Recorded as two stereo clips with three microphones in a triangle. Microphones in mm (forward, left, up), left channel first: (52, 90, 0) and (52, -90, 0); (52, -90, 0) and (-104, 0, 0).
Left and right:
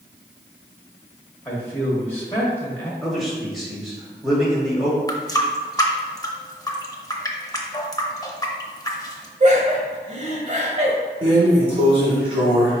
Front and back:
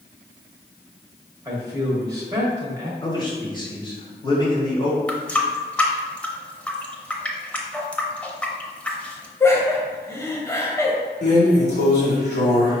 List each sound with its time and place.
1.4 s a man speaking: 140° left, 0.9 m
3.0 s a man speaking: straight ahead, 1.5 m
5.1 s a running tap: 45° left, 0.7 m
9.4 s laughter: 100° right, 1.2 m
11.2 s a drawer: 30° right, 1.6 m